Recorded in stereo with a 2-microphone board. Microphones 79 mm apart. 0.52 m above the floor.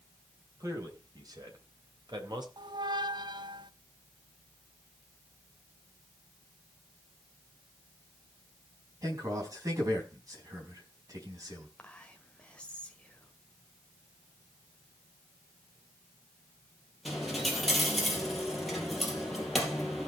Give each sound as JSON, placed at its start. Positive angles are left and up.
{"t": 0.6, "sound": "a man speaking", "side_deg": -45, "distance_m": 4.0}
{"t": 2.6, "sound": "a squeak", "side_deg": -70, "distance_m": 0.6}
{"t": 9.0, "sound": "a man speaking", "side_deg": -45, "distance_m": 4.5}
{"t": 11.8, "sound": "whispering", "side_deg": 15, "distance_m": 1.8}
{"t": 17.1, "sound": "a dropped coin", "side_deg": 0, "distance_m": 3.0}